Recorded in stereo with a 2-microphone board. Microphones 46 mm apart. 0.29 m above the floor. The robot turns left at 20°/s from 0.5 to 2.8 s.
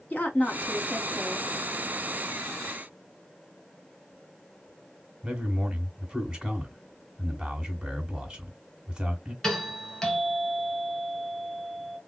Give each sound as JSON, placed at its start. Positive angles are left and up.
{"t": 0.1, "sound": "a woman speaking", "side_deg": 35, "distance_m": 2.0}
{"t": 5.2, "sound": "a man speaking", "side_deg": -20, "distance_m": 1.8}
{"t": 9.4, "sound": "a doorbell", "side_deg": 10, "distance_m": 1.8}